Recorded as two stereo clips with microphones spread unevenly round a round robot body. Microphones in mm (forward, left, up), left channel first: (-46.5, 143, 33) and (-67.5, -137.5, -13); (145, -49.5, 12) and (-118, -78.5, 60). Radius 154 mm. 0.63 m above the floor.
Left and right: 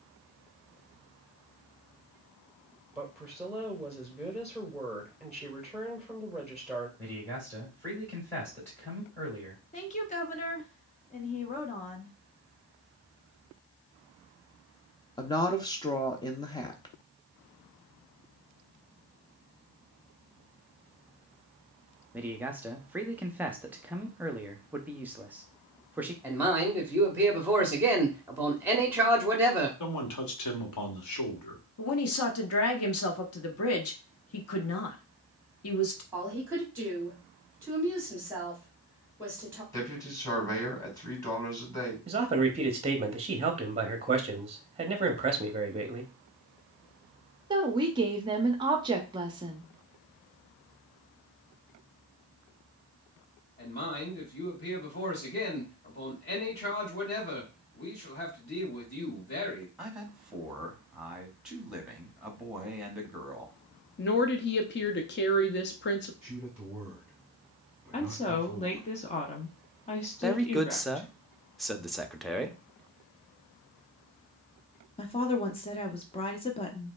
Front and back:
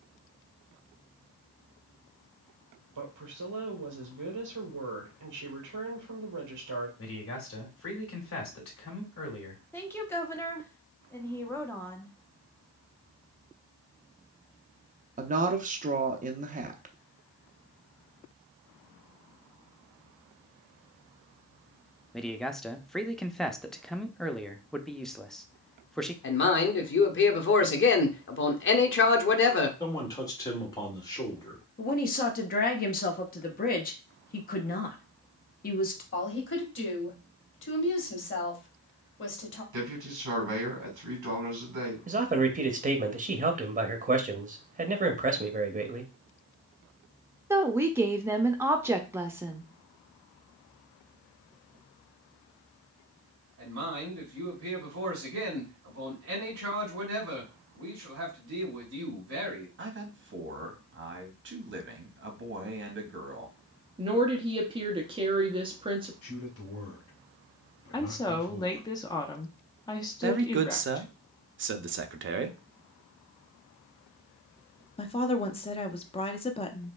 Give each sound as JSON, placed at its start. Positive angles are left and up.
{"t": 3.0, "sound": "a woman speaking", "azimuth_deg": 180, "distance_m": 3.0}
{"t": 7.0, "sound": "a man speaking", "azimuth_deg": 0, "distance_m": 2.0}
{"t": 9.7, "sound": "a woman speaking", "azimuth_deg": 40, "distance_m": 0.8}
{"t": 15.2, "sound": "a woman speaking", "azimuth_deg": 160, "distance_m": 0.5}
{"t": 22.1, "sound": "a man speaking", "azimuth_deg": -50, "distance_m": 0.5}
{"t": 26.2, "sound": "a man speaking", "azimuth_deg": -20, "distance_m": 1.0}
{"t": 29.8, "sound": "a man speaking", "azimuth_deg": 75, "distance_m": 1.3}
{"t": 31.8, "sound": "a woman speaking", "azimuth_deg": 45, "distance_m": 0.9}
{"t": 36.1, "sound": "a woman speaking", "azimuth_deg": -20, "distance_m": 1.8}
{"t": 39.7, "sound": "a man speaking", "azimuth_deg": 170, "distance_m": 3.0}
{"t": 42.1, "sound": "a man speaking", "azimuth_deg": -120, "distance_m": 0.8}
{"t": 47.5, "sound": "a woman speaking", "azimuth_deg": -80, "distance_m": 0.6}
{"t": 53.6, "sound": "a man speaking", "azimuth_deg": 140, "distance_m": 2.5}
{"t": 59.8, "sound": "a man speaking", "azimuth_deg": -165, "distance_m": 1.4}
{"t": 64.0, "sound": "a woman speaking", "azimuth_deg": 115, "distance_m": 0.6}
{"t": 66.2, "sound": "a man speaking", "azimuth_deg": -15, "distance_m": 1.9}
{"t": 67.9, "sound": "a woman speaking", "azimuth_deg": 25, "distance_m": 0.6}
{"t": 70.2, "sound": "a man speaking", "azimuth_deg": -170, "distance_m": 0.6}
{"t": 75.0, "sound": "a woman speaking", "azimuth_deg": 15, "distance_m": 0.6}